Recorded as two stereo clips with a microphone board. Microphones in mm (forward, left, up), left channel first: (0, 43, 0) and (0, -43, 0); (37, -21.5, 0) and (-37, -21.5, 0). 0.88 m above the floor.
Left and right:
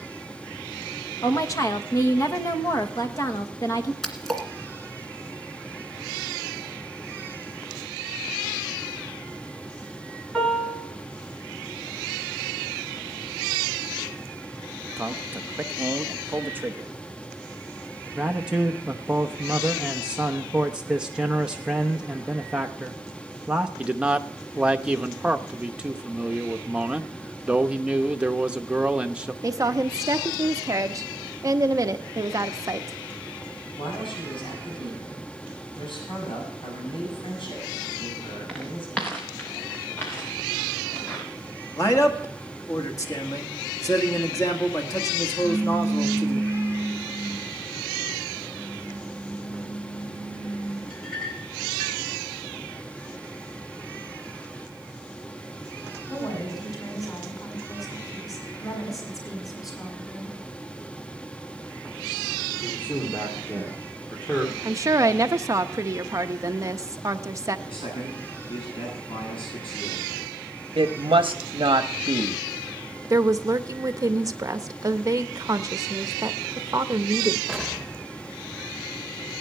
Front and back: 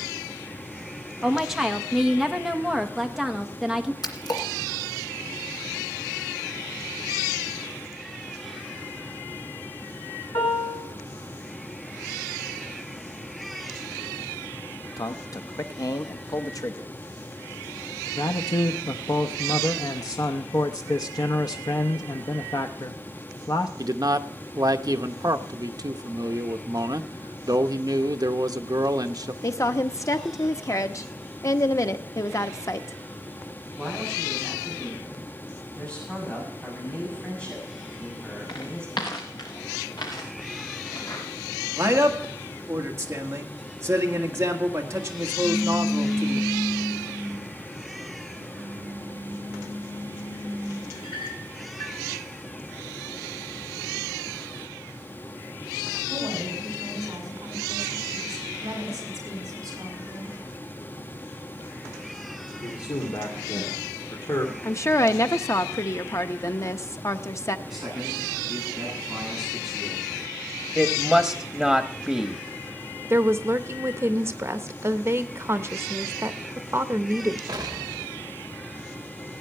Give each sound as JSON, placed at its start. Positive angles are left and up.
{"t": 1.2, "sound": "a woman speaking", "azimuth_deg": 100, "distance_m": 1.1}
{"t": 4.0, "sound": "a splash", "azimuth_deg": 5, "distance_m": 2.0}
{"t": 10.3, "sound": "a piano", "azimuth_deg": 5, "distance_m": 3.5}
{"t": 15.0, "sound": "a man speaking", "azimuth_deg": -25, "distance_m": 0.6}
{"t": 18.1, "sound": "a man speaking", "azimuth_deg": -15, "distance_m": 0.8}
{"t": 23.8, "sound": "a man speaking", "azimuth_deg": -165, "distance_m": 0.7}
{"t": 29.4, "sound": "a woman speaking", "azimuth_deg": -45, "distance_m": 0.8}
{"t": 33.8, "sound": "a man speaking", "azimuth_deg": 75, "distance_m": 6.5}
{"t": 38.5, "sound": "footsteps", "azimuth_deg": 5, "distance_m": 2.5}
{"t": 41.8, "sound": "a man speaking", "azimuth_deg": 135, "distance_m": 1.7}
{"t": 45.4, "sound": "a pop", "azimuth_deg": 160, "distance_m": 3.0}
{"t": 50.9, "sound": "a clink", "azimuth_deg": 0, "distance_m": 3.5}
{"t": 56.1, "sound": "a woman speaking", "azimuth_deg": 135, "distance_m": 6.0}
{"t": 62.6, "sound": "a man speaking", "azimuth_deg": 25, "distance_m": 2.0}
{"t": 64.6, "sound": "a woman speaking", "azimuth_deg": -45, "distance_m": 0.7}
{"t": 67.7, "sound": "a man speaking", "azimuth_deg": 95, "distance_m": 9.5}
{"t": 70.8, "sound": "a woman speaking", "azimuth_deg": -85, "distance_m": 0.8}
{"t": 73.1, "sound": "a woman speaking", "azimuth_deg": -135, "distance_m": 0.7}
{"t": 77.5, "sound": "an explosion", "azimuth_deg": 180, "distance_m": 1.1}